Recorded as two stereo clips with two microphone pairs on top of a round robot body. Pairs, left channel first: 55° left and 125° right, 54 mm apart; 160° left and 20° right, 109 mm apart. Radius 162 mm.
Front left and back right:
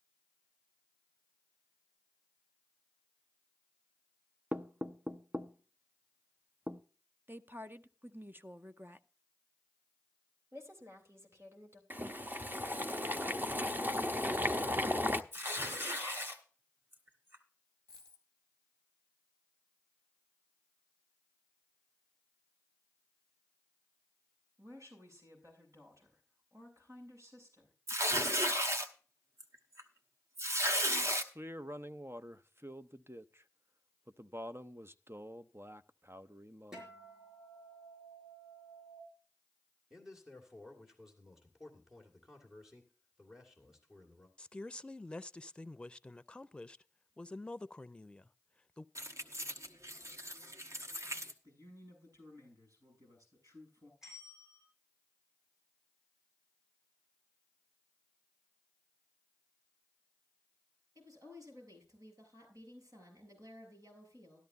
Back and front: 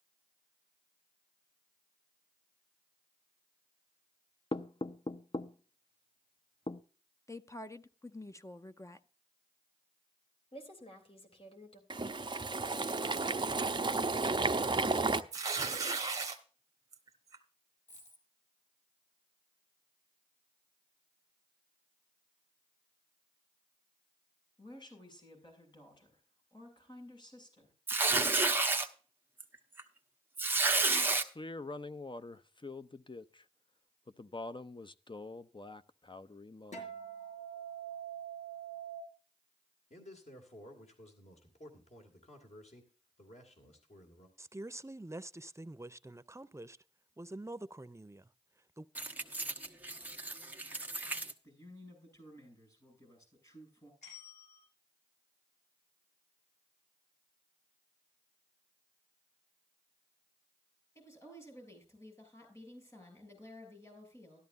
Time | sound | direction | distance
4.5 | knocking | straight behind | 0.9 m
7.3 | a woman speaking | 155° right | 0.9 m
10.5 | a woman speaking | 165° right | 3.5 m
11.9 | boiling | 65° right | 0.7 m
15.3 | tearing paper | 80° right | 1.0 m
17.9 | a dropped coin | 140° left | 1.0 m
24.6 | a woman speaking | 150° right | 6.5 m
27.9 | tearing paper | 90° right | 1.0 m
31.4 | a man speaking | 165° right | 0.8 m
36.7 | a guitar | 160° left | 5.5 m
39.9 | a man speaking | 155° left | 2.5 m
44.4 | a woman speaking | 20° left | 0.7 m
49.0 | keys jangling | 95° right | 1.3 m
51.4 | a man speaking | 140° right | 9.5 m
54.0 | a bell | 155° left | 7 m
61.0 | a woman speaking | 135° right | 7.5 m